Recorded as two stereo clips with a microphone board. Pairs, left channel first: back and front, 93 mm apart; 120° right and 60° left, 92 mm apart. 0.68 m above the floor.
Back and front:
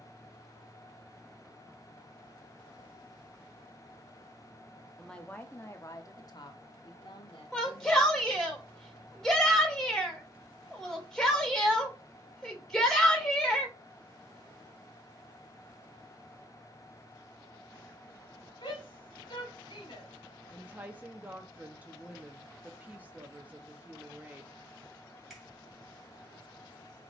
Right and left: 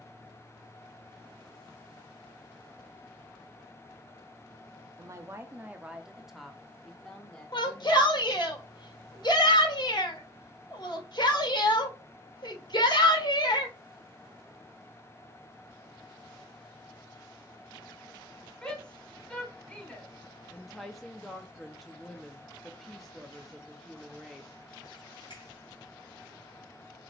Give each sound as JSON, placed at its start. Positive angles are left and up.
{"t": 5.0, "sound": "a woman speaking", "azimuth_deg": 95, "distance_m": 0.8}
{"t": 7.5, "sound": "a shout", "azimuth_deg": -90, "distance_m": 2.5}
{"t": 18.6, "sound": "a shout", "azimuth_deg": 160, "distance_m": 2.5}
{"t": 20.5, "sound": "a woman speaking", "azimuth_deg": -35, "distance_m": 0.7}
{"t": 25.3, "sound": "a finger snap", "azimuth_deg": -85, "distance_m": 2.5}